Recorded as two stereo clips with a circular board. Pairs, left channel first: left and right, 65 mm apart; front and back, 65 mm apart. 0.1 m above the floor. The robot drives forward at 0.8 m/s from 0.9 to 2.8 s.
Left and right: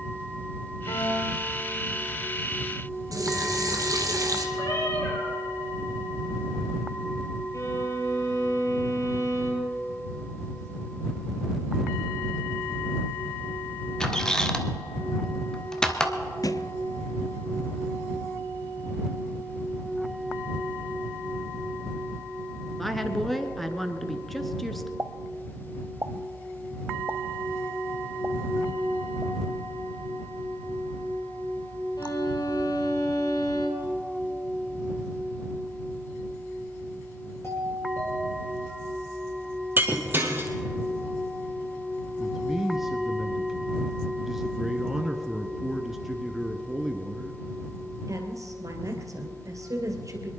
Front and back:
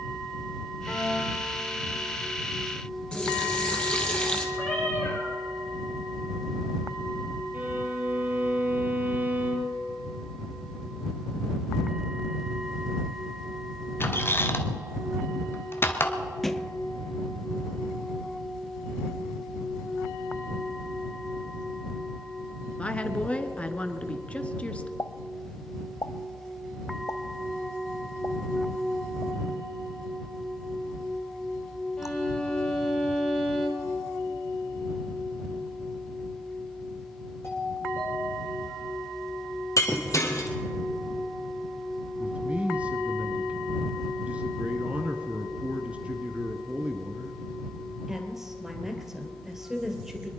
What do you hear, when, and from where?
0.9 s a guitar: 95° left, 7 m; by 2.2 s 100° left, 7 m
3.1 s a running tap: 75° right, 2.0 m
4.5 s a cat meowing: 65° left, 7 m
7.5 s a violin: 120° left, 2 m
14.0 s a squeak: 20° left, 1.3 m
16.4 s a thud: 85° left, 0.6 m
22.8 s a woman speaking: 10° left, 1.1 m
25.0 s a pop: 35° right, 1.0 m
32.0 s a violin: 80° left, 4 m
37.4 s a doorbell: 45° left, 8 m
39.8 s breaking glass: 35° right, 2 m
42.2 s a man speaking: 165° right, 1.1 m
48.1 s a woman speaking: 95° right, 2.5 m